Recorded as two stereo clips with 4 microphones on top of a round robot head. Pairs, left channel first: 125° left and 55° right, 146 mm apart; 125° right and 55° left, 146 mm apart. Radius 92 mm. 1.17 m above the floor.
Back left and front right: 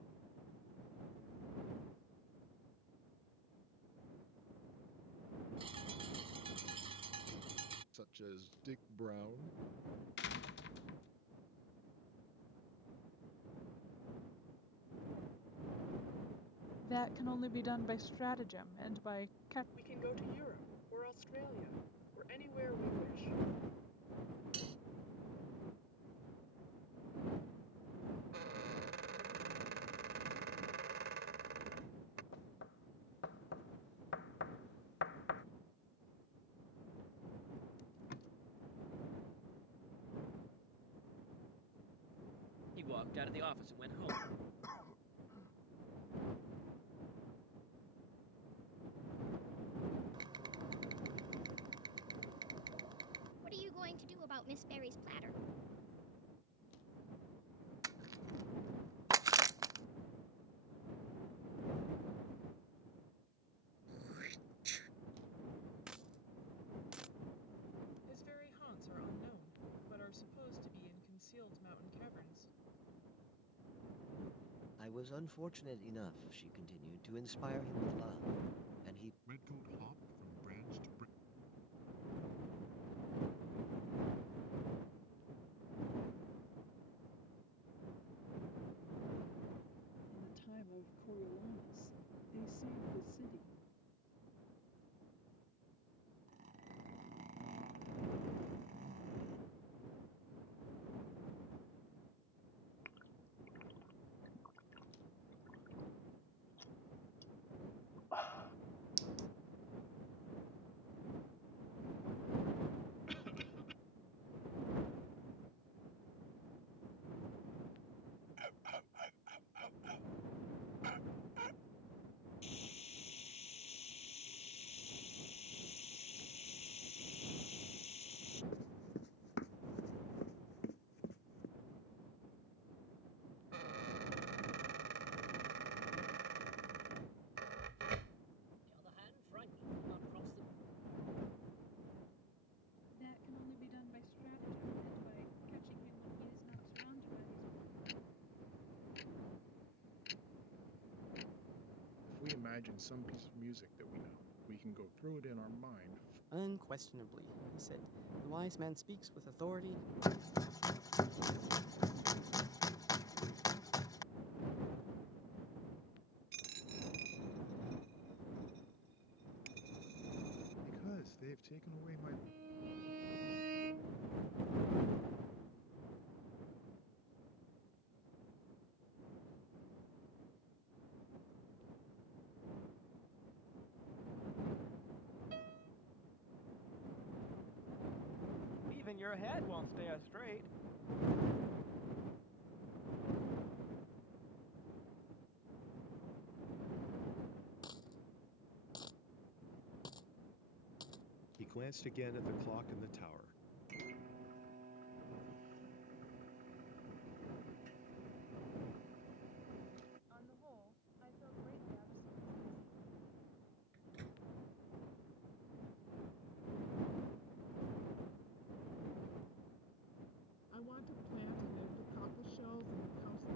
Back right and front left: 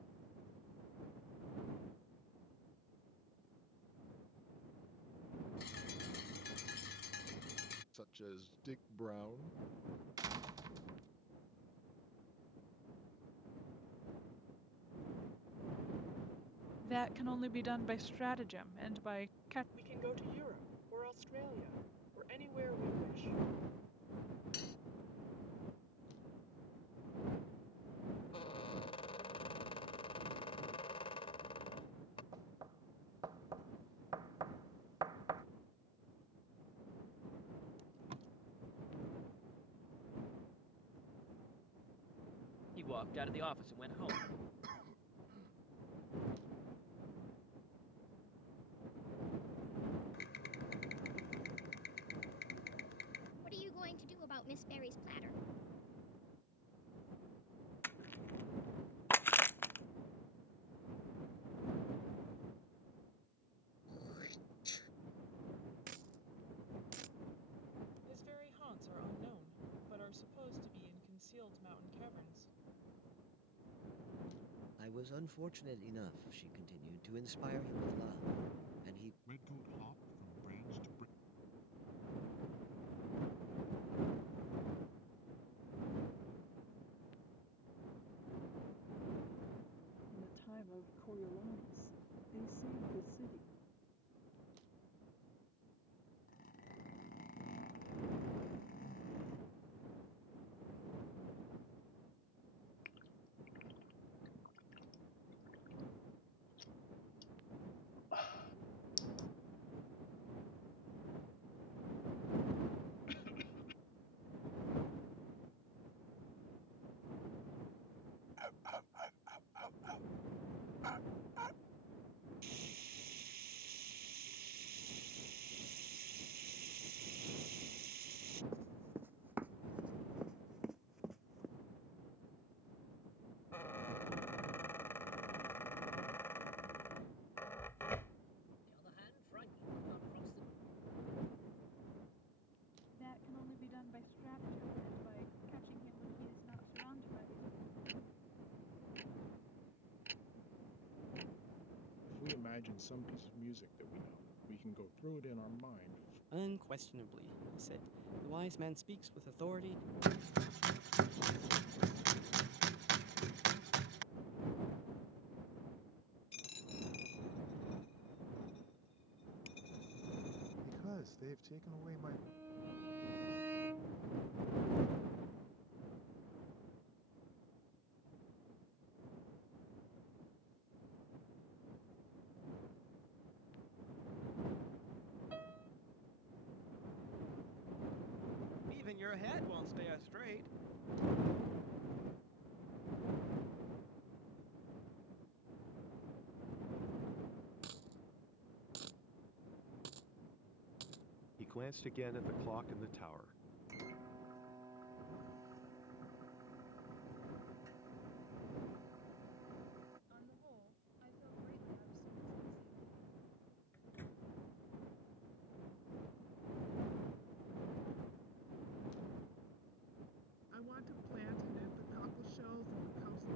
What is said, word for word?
such as Dick Brown, that can only be done by stratagem and by cat. We can go to Europe, or Australia, or anywhere we wish. He walked out of the office and went home. What are you going to do about Miss Berry's platter? His very haunts are unknown, but are supposed to be in concealed mountain caverns. I was unfortunate enough, she continued, to inspire him with love, and he... Redcoat hopped from branch to branch. In the time of Coriolanus, they sealed the city. If we imagine some piece of music that we know, we can go through it in our mind. Unquestionably, he said. The wise man speaks with authority. Because they've taken away my... Even your head won't stay up straight. He glanced again at the clock in the tower. On the whole, I felt greatly out of sorts. I want to plant amid the cockle shells and become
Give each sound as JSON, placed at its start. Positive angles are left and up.
{"t": 5.6, "sound": "a bird", "azimuth_deg": -110}
{"t": 7.9, "sound": "a man speaking", "azimuth_deg": -40}
{"t": 10.2, "sound": "a door slam", "azimuth_deg": 120}
{"t": 16.8, "sound": "a woman speaking", "azimuth_deg": 140}
{"t": 19.8, "sound": "a woman speaking", "azimuth_deg": 95}
{"t": 24.5, "sound": "cutlery clinking", "azimuth_deg": -105}
{"t": 28.3, "sound": "a squeak", "azimuth_deg": -70}
{"t": 32.3, "sound": "knocking", "azimuth_deg": 120}
{"t": 37.8, "sound": "tape being pulled", "azimuth_deg": 105}
{"t": 42.8, "sound": "a man speaking", "azimuth_deg": -45}
{"t": 44.1, "sound": "a cough", "azimuth_deg": 55}
{"t": 50.1, "sound": "typing on a keyboard", "azimuth_deg": -115}
{"t": 53.4, "sound": "a woman speaking", "azimuth_deg": -90}
{"t": 57.8, "sound": "crushing", "azimuth_deg": -75}
{"t": 63.9, "sound": "throat clearing", "azimuth_deg": -65}
{"t": 65.9, "sound": "a dropped coin", "azimuth_deg": 30}
{"t": 68.1, "sound": "a woman speaking", "azimuth_deg": 100}
{"t": 74.8, "sound": "a man speaking", "azimuth_deg": 40}
{"t": 79.3, "sound": "a man speaking", "azimuth_deg": -80}
{"t": 90.1, "sound": "a woman speaking", "azimuth_deg": 160}
{"t": 96.3, "sound": "a zipper", "azimuth_deg": -95}
{"t": 102.8, "sound": "a gasp", "azimuth_deg": -160}
{"t": 109.0, "sound": "a clink", "azimuth_deg": -65}
{"t": 113.1, "sound": "a cough", "azimuth_deg": -145}
{"t": 118.4, "sound": "a dog barking", "azimuth_deg": -15}
{"t": 122.4, "sound": "frying", "azimuth_deg": 75}
{"t": 128.5, "sound": "running footsteps", "azimuth_deg": 125}
{"t": 133.5, "sound": "a squeak", "azimuth_deg": -50}
{"t": 138.7, "sound": "a man speaking", "azimuth_deg": -95}
{"t": 142.9, "sound": "a woman speaking", "azimuth_deg": 155}
{"t": 146.5, "sound": "ticking", "azimuth_deg": 130}
{"t": 152.1, "sound": "a man speaking", "azimuth_deg": -80}
{"t": 156.3, "sound": "a man speaking", "azimuth_deg": 10}
{"t": 160.0, "sound": "chopping", "azimuth_deg": 60}
{"t": 166.3, "sound": "a dropped coin", "azimuth_deg": -75}
{"t": 170.6, "sound": "a man speaking", "azimuth_deg": 120}
{"t": 172.3, "sound": "a violin", "azimuth_deg": -25}
{"t": 185.3, "sound": "a piano", "azimuth_deg": -25}
{"t": 188.7, "sound": "a man speaking", "azimuth_deg": 45}
{"t": 197.6, "sound": "a dropped coin", "azimuth_deg": 65}
{"t": 201.4, "sound": "a man speaking", "azimuth_deg": 155}
{"t": 203.7, "sound": "a microwave", "azimuth_deg": -15}
{"t": 210.1, "sound": "a woman speaking", "azimuth_deg": 25}
{"t": 213.7, "sound": "a microwave", "azimuth_deg": -50}
{"t": 220.5, "sound": "a woman speaking", "azimuth_deg": 70}